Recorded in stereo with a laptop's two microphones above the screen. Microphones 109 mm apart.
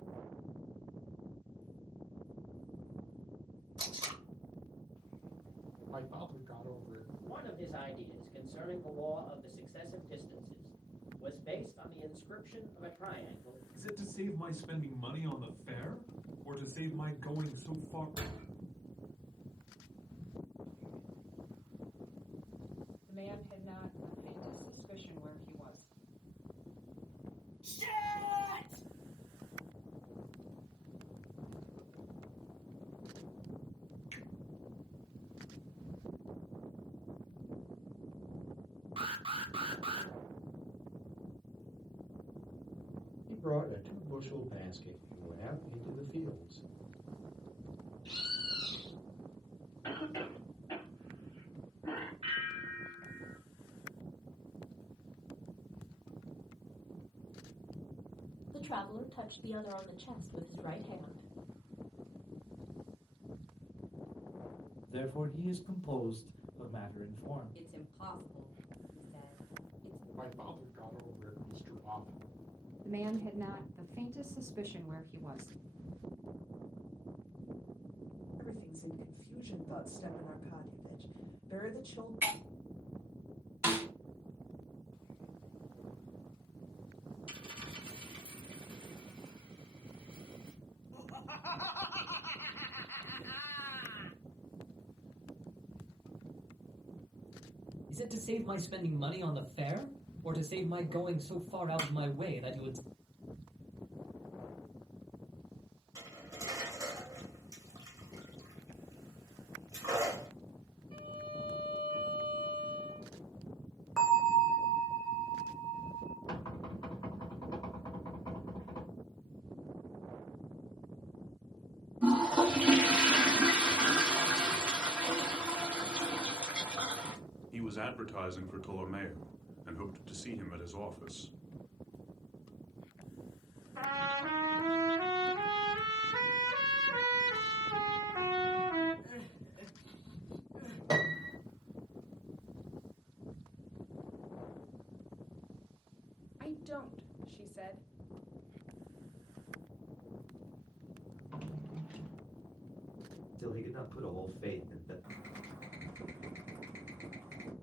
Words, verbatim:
I thought we got over it. One of his ideas concerning the law of the successive distances was based on the inscription of a triangle. Is it to save my spending money on the fare? Or to save my going so far? The man had not the faintest suspicion where he was. Shit! He brought a two-bushel basket and went out into the fields. The traveler touched the other on the chest with his right hand. Therefore he is composed of matter and form. It's impossible, he said. It's My father got over it, Mister Bob. The man had not the faintest suspicion where he was. Everything's in confusion, thought Stepan Arkadyevich. Bury the children. Is it to save my spending money on the fare? Or to save my going so far out of my way that you would... He was advertising for Ptolemaio and hoped to see him at his office. I don't, she said. Still, he could not put a whole faith in that.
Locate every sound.
3.8 s tape being pulled: 50° right (ahead or behind), 1.2 m
5.9 s a man speaking: 60° right (ahead or behind), 1.1 m
7.2 s a man speaking: 50° left (ahead or behind), 1.3 m
13.7 s a man speaking: 20° left (ahead or behind), 1.3 m
18.2 s a door slam: 45° right (ahead or behind), 1.0 m
23.1 s a woman speaking: 80° left, 1.6 m
27.6 s a shout: 70° left (ahead or behind), 1.4 m
34.1 s a finger snap: 85° left, 1.0 m
39.0 s an alarm: 55° right (ahead or behind), 0.6 m
43.3 s a man speaking: 65° left (ahead or behind), 1.8 m
48.0 s a bird: 45° left (ahead or behind), 1.1 m
49.8 s a cough: 35° left (ahead or behind), 1.1 m
52.2 s a bell: 65° right (ahead or behind), 1.2 m
58.5 s a woman speaking: 50° left (ahead or behind), 1.5 m
64.9 s a man speaking: 75° left (ahead or behind), 0.9 m
67.5 s a woman speaking: 55° left (ahead or behind), 1.0 m
70.2 s a man speaking: 15° right (ahead or behind), 1.1 m
72.8 s a woman speaking: 25° right (ahead or behind), 0.6 m
78.4 s a woman speaking: 55° left (ahead or behind), 1.9 m
82.2 s breaking glass: 20° right (ahead or behind), 1.2 m
83.6 s a snare drum: 20° right (ahead or behind), 0.8 m
87.3 s a dropped coin: 55° left (ahead or behind), 1.5 m
90.9 s laughter: 25° left (ahead or behind), 0.6 m
97.9 s a man speaking: 65° right (ahead or behind), 0.5 m
101.8 s a clap: 55° left (ahead or behind), 1.6 m
106.0 s cutlery clinking: 30° right (ahead or behind), 1.1 m
110.9 s a violin: 55° left (ahead or behind), 0.5 m
114.0 s a bell: 5° left (ahead or behind), 1.1 m
116.3 s knocking: 45° left (ahead or behind), 2 m
122.0 s a toilet flushing: 10° right (ahead or behind), 0.6 m
127.5 s a man speaking: centre (ahead or behind), 0.5 m
133.8 s a trumpet: 35° right (ahead or behind), 0.7 m
139.0 s crying: 65° left (ahead or behind), 2.0 m
140.9 s a piano: 40° right (ahead or behind), 0.7 m
146.4 s a woman speaking: centre (ahead or behind), 0.7 m
151.2 s a drawer: 10° right (ahead or behind), 0.5 m
153.4 s a man speaking: 65° left (ahead or behind), 1.7 m
155.0 s typing on a keyboard: 20° right (ahead or behind), 0.9 m